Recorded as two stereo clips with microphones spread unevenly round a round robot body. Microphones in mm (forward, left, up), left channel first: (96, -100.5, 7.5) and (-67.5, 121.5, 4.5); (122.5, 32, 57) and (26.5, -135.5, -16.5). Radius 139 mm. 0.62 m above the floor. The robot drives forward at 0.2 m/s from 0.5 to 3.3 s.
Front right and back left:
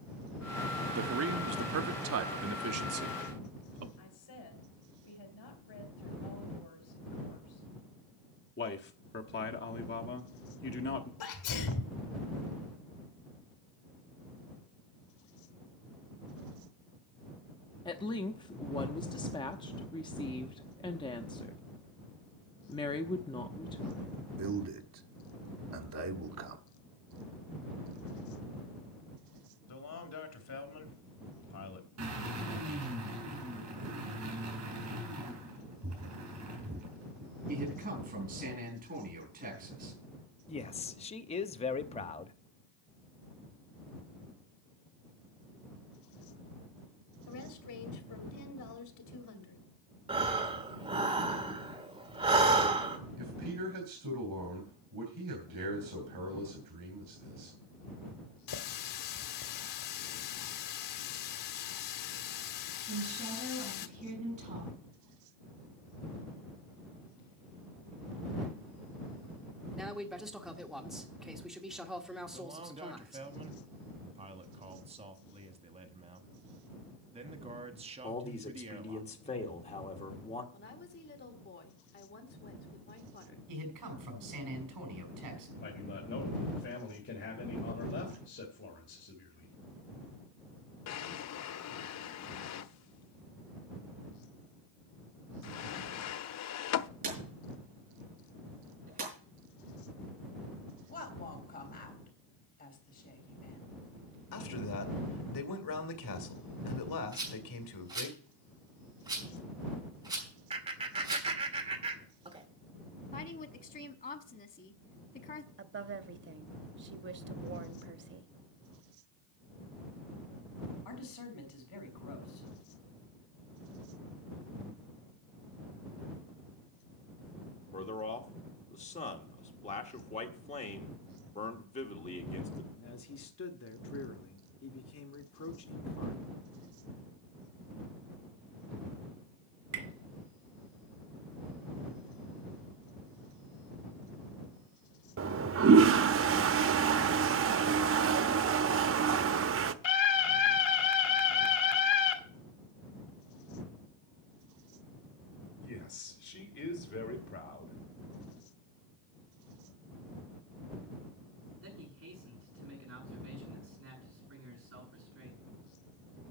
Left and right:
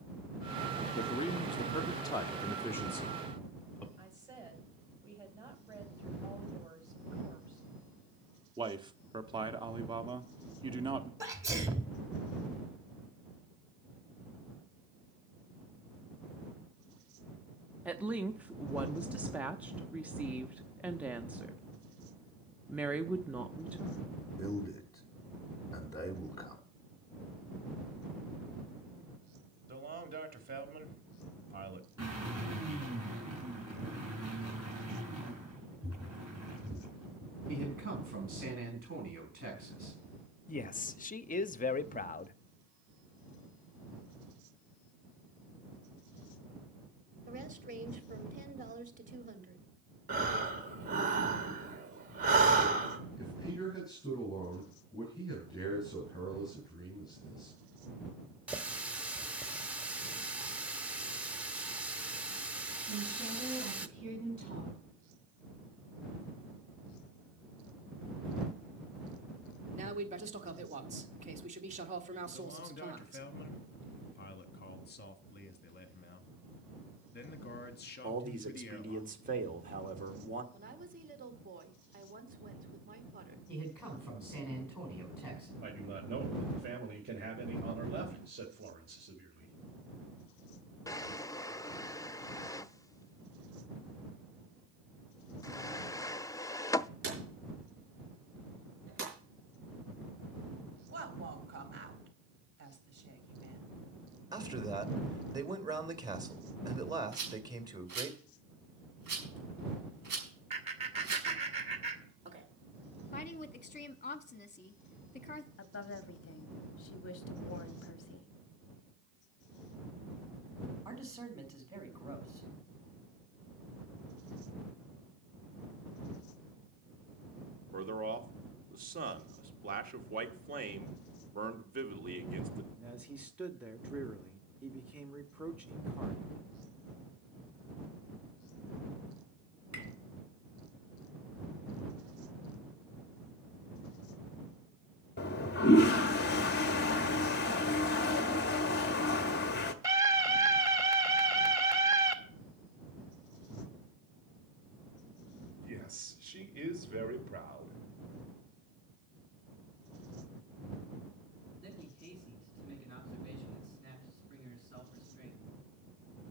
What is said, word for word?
The Korean was the perfect type in efficiency. I said we had not read through all yours first. Wife, replied Ali Baba, you do not... At length, one was dispatched, received, and answered. Mary would not return. Build it, and they will come. So long, Doctor Feldman. Pilot. He had come from San Antonio, Texas. Yes, she is very proud. Arrest range from ten dollars to two hundred dollars. If Peter had stood alone, would he have dared so perilous a dream as this? In the shadow, I could hear them talk. Now we'd better stock up at once, in case we should be shut off from our source of supplies. Doctor Feldman, the pilot called softly as they let him out. Then the guards shoved All these expedients the failed, however. One. When I was a little boy, I once went with my father. He had come from San Antonio, Texas. I do not know if the family can have any honor left, said Florence severely. What won't come out? Asked the shaky man. After that, they went round the castle. And at last, they came to a great... Okay. Fighting with extreme obstinacy, the Carth... Above everything, she wished to warn Percy. Our discernment is very gross. Further off, the sun, a splash of white flame, burned vividly against it. And as he stood there drearily, he became reproaching Carth. Yes, she is very proud. Then he hastened to make an observation that snapped Springer's self-restraint.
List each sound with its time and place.
0.9 s a man speaking: 135° left, 0.7 m; by 3.9 s 155° left, 1.0 m
4.0 s a woman speaking: 55° right, 2.5 m
8.6 s a man speaking: 90° right, 1.3 m
11.2 s a sneeze: 55° right, 2.5 m
17.9 s a woman speaking: 110° right, 0.6 m
24.4 s a man speaking: 150° left, 1.3 m
29.7 s a man speaking: 85° right, 2.5 m
32.0 s a drill: 160° left, 6.5 m
37.5 s a man speaking: 175° right, 4.5 m
40.5 s a man speaking: straight ahead, 0.6 m
47.3 s a woman speaking: 80° right, 2.5 m
50.1 s breathing: 165° right, 1.6 m
53.2 s a man speaking: 140° left, 3.5 m
58.5 s a running tap: 45° right, 1.1 m
62.9 s a woman speaking: 170° right, 6 m
69.8 s a man speaking: 145° right, 1.6 m
72.3 s a man speaking: 85° left, 1.1 m
78.0 s a man speaking: 120° right, 2.0 m
80.5 s a woman speaking: 105° right, 2 m
83.5 s a man speaking: 145° left, 5.5 m
85.6 s a man speaking: 105° right, 2 m
90.9 s a drawer: 20° right, 0.5 m
97.0 s a drawer: 170° right, 5.5 m
100.9 s a woman speaking: 115° right, 3.5 m
104.3 s a man speaking: 60° right, 2.5 m
107.1 s a rattle: 155° right, 5 m
110.5 s laughter: 165° right, 2 m
113.1 s a woman speaking: 5° right, 0.9 m
115.6 s a woman speaking: 95° left, 0.8 m
120.8 s a man speaking: 55° right, 3.5 m
127.7 s a man speaking: 120° right, 1.4 m
132.8 s a man speaking: 65° right, 1.1 m
139.7 s tapping: 175° left, 1.0 m
145.2 s a toilet flushing: 110° left, 0.7 m
149.8 s a scream: 60° right, 2.5 m
155.6 s a man speaking: 105° right, 2.5 m
161.6 s a man speaking: 170° left, 7.5 m